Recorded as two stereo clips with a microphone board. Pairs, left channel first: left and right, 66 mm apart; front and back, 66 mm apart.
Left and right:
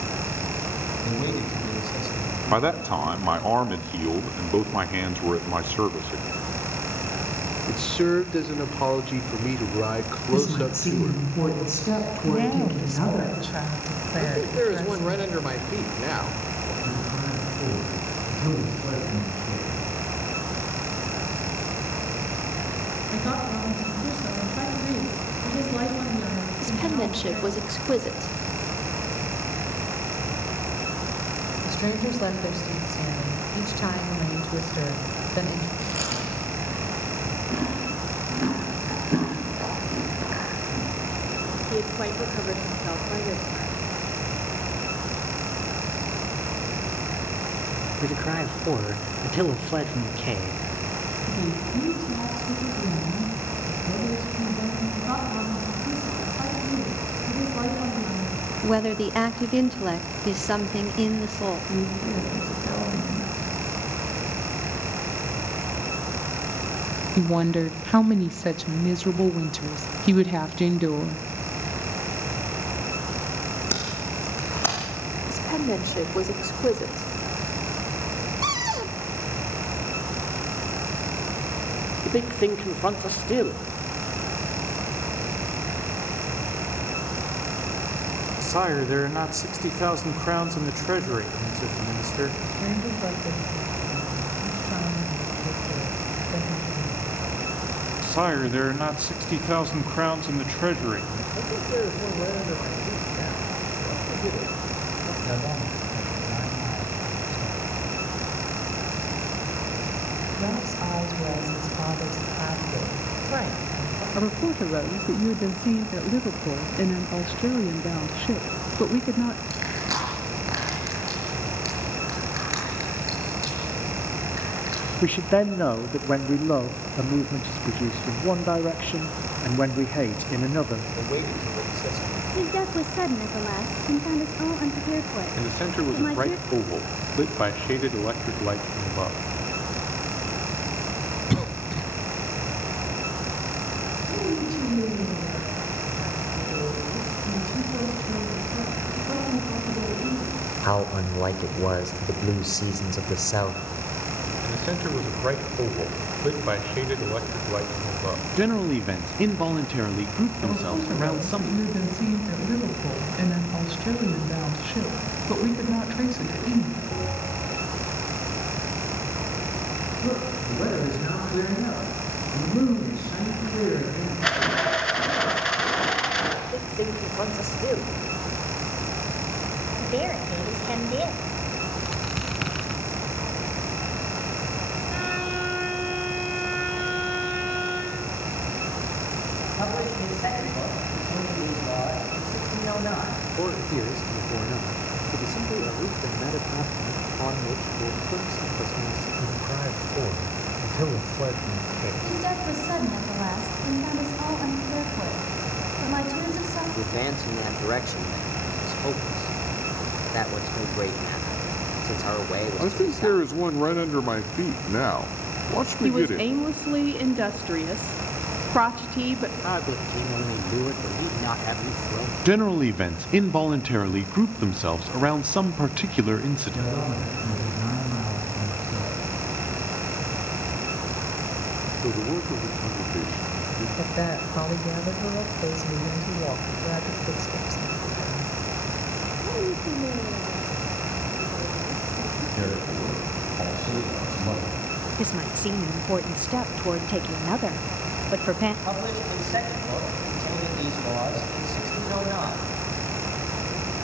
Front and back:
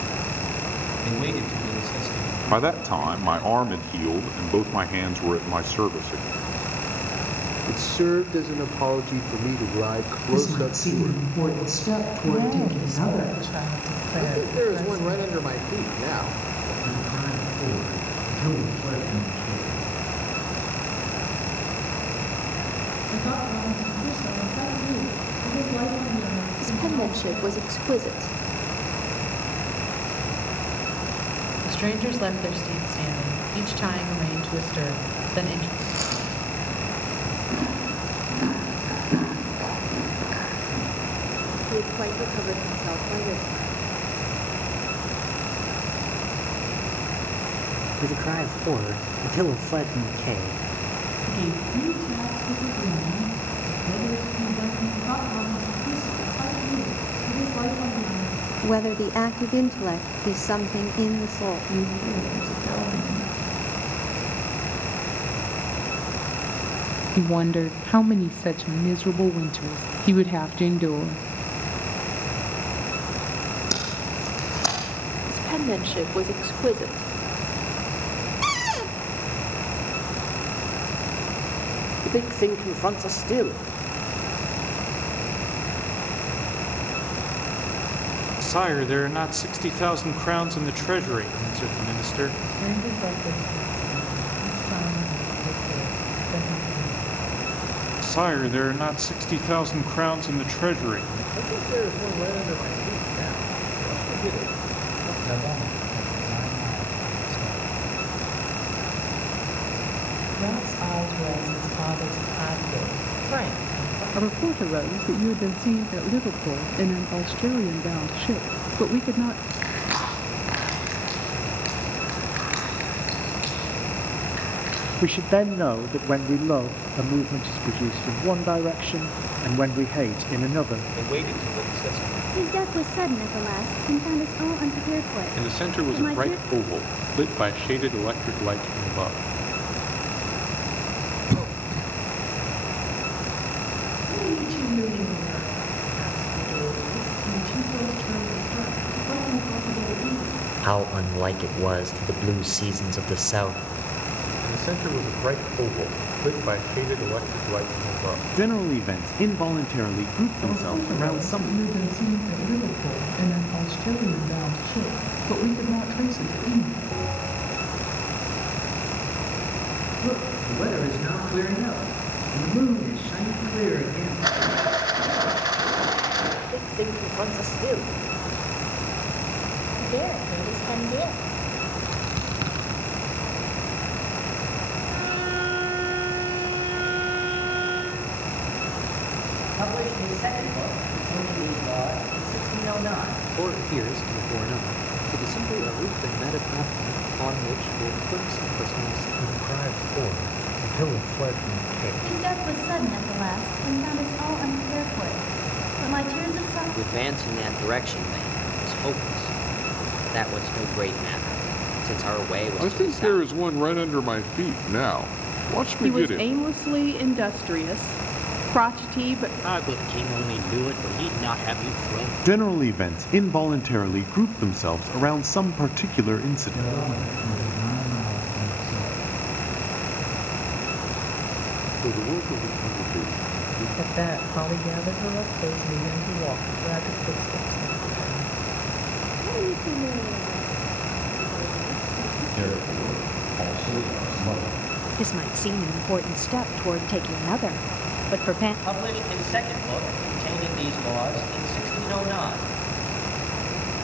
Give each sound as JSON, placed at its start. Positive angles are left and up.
{"t": 1.0, "sound": "a man speaking", "azimuth_deg": 80, "distance_m": 4.5}
{"t": 2.5, "sound": "a man speaking", "azimuth_deg": -135, "distance_m": 1.0}
{"t": 7.7, "sound": "a man speaking", "azimuth_deg": 165, "distance_m": 1.3}
{"t": 10.3, "sound": "a woman speaking", "azimuth_deg": 40, "distance_m": 6.5}
{"t": 12.3, "sound": "a woman speaking", "azimuth_deg": 175, "distance_m": 3.5}
{"t": 14.2, "sound": "a man speaking", "azimuth_deg": -170, "distance_m": 1.9}
{"t": 16.8, "sound": "a man speaking", "azimuth_deg": -110, "distance_m": 9.0}
{"t": 23.1, "sound": "a woman speaking", "azimuth_deg": 0, "distance_m": 7.5}
{"t": 26.6, "sound": "a woman speaking", "azimuth_deg": -175, "distance_m": 1.3}
{"t": 31.6, "sound": "a woman speaking", "azimuth_deg": 105, "distance_m": 3.0}
{"t": 35.8, "sound": "chewing", "azimuth_deg": -135, "distance_m": 8.5}
{"t": 41.7, "sound": "a woman speaking", "azimuth_deg": 170, "distance_m": 1.8}
{"t": 48.0, "sound": "a man speaking", "azimuth_deg": -150, "distance_m": 1.6}
{"t": 51.3, "sound": "a woman speaking", "azimuth_deg": 70, "distance_m": 7.5}
{"t": 54.9, "sound": "a woman speaking", "azimuth_deg": -40, "distance_m": 6.0}
{"t": 58.6, "sound": "a woman speaking", "azimuth_deg": -5, "distance_m": 1.1}
{"t": 61.7, "sound": "a woman speaking", "azimuth_deg": 45, "distance_m": 7.0}
{"t": 67.2, "sound": "a woman speaking", "azimuth_deg": -15, "distance_m": 0.7}
{"t": 73.7, "sound": "tape being pulled", "azimuth_deg": 35, "distance_m": 6.5}
{"t": 75.3, "sound": "a woman speaking", "azimuth_deg": 115, "distance_m": 1.4}
{"t": 78.4, "sound": "a cupboard door", "azimuth_deg": -90, "distance_m": 0.7}
{"t": 82.0, "sound": "a man speaking", "azimuth_deg": 30, "distance_m": 1.3}
{"t": 88.4, "sound": "a man speaking", "azimuth_deg": -80, "distance_m": 1.6}
{"t": 92.4, "sound": "a woman speaking", "azimuth_deg": -140, "distance_m": 2.5}
{"t": 98.0, "sound": "a man speaking", "azimuth_deg": -60, "distance_m": 1.3}
{"t": 101.3, "sound": "a man speaking", "azimuth_deg": 120, "distance_m": 2.0}
{"t": 105.2, "sound": "a man speaking", "azimuth_deg": -150, "distance_m": 3.5}
{"t": 110.4, "sound": "a woman speaking", "azimuth_deg": -125, "distance_m": 3.5}
{"t": 114.2, "sound": "a woman speaking", "azimuth_deg": 125, "distance_m": 0.7}
{"t": 119.5, "sound": "crushing", "azimuth_deg": -115, "distance_m": 8.5}
{"t": 125.0, "sound": "a man speaking", "azimuth_deg": 130, "distance_m": 0.8}
{"t": 130.9, "sound": "a man speaking", "azimuth_deg": 110, "distance_m": 3.0}
{"t": 132.3, "sound": "a woman speaking", "azimuth_deg": 135, "distance_m": 1.0}
{"t": 135.4, "sound": "a man speaking", "azimuth_deg": 105, "distance_m": 1.3}
{"t": 141.3, "sound": "a cough", "azimuth_deg": 180, "distance_m": 0.9}
{"t": 144.1, "sound": "a woman speaking", "azimuth_deg": -85, "distance_m": 8.0}
{"t": 149.0, "sound": "a woman speaking", "azimuth_deg": -60, "distance_m": 7.5}
{"t": 150.6, "sound": "a man speaking", "azimuth_deg": 100, "distance_m": 1.8}
{"t": 154.4, "sound": "a man speaking", "azimuth_deg": -150, "distance_m": 2.5}
{"t": 158.4, "sound": "a man speaking", "azimuth_deg": -30, "distance_m": 0.8}
{"t": 160.4, "sound": "a woman speaking", "azimuth_deg": -10, "distance_m": 3.5}
{"t": 166.9, "sound": "a bell", "azimuth_deg": 80, "distance_m": 7.0}
{"t": 170.0, "sound": "a man speaking", "azimuth_deg": 70, "distance_m": 9.0}
{"t": 174.2, "sound": "a rattle", "azimuth_deg": 170, "distance_m": 3.5}
{"t": 176.4, "sound": "a man speaking", "azimuth_deg": 135, "distance_m": 2.5}
{"t": 179.8, "sound": "a woman speaking", "azimuth_deg": -15, "distance_m": 2.5}
{"t": 181.8, "sound": "a squeak", "azimuth_deg": 180, "distance_m": 2.0}
{"t": 184.9, "sound": "a violin", "azimuth_deg": -175, "distance_m": 9.0}
{"t": 189.6, "sound": "a man speaking", "azimuth_deg": 130, "distance_m": 4.5}
{"t": 193.4, "sound": "a man speaking", "azimuth_deg": 80, "distance_m": 1.6}
{"t": 199.2, "sound": "a man speaking", "azimuth_deg": -55, "distance_m": 2.0}
{"t": 202.0, "sound": "a woman speaking", "azimuth_deg": -110, "distance_m": 3.5}
{"t": 206.8, "sound": "a man speaking", "azimuth_deg": 80, "distance_m": 1.4}
{"t": 212.6, "sound": "a man speaking", "azimuth_deg": 65, "distance_m": 0.9}
{"t": 215.8, "sound": "a woman speaking", "azimuth_deg": -130, "distance_m": 1.2}
{"t": 219.4, "sound": "a man speaking", "azimuth_deg": 70, "distance_m": 1.0}
{"t": 222.2, "sound": "a man speaking", "azimuth_deg": -25, "distance_m": 0.8}
{"t": 226.5, "sound": "a man speaking", "azimuth_deg": -20, "distance_m": 5.0}
{"t": 231.8, "sound": "a man speaking", "azimuth_deg": 15, "distance_m": 1.6}
{"t": 233.8, "sound": "a woman speaking", "azimuth_deg": 60, "distance_m": 2.0}
{"t": 239.2, "sound": "a woman speaking", "azimuth_deg": -130, "distance_m": 1.6}
{"t": 242.4, "sound": "a man speaking", "azimuth_deg": -120, "distance_m": 4.0}
{"t": 245.0, "sound": "a woman speaking", "azimuth_deg": -50, "distance_m": 0.6}
{"t": 248.7, "sound": "a man speaking", "azimuth_deg": -75, "distance_m": 4.5}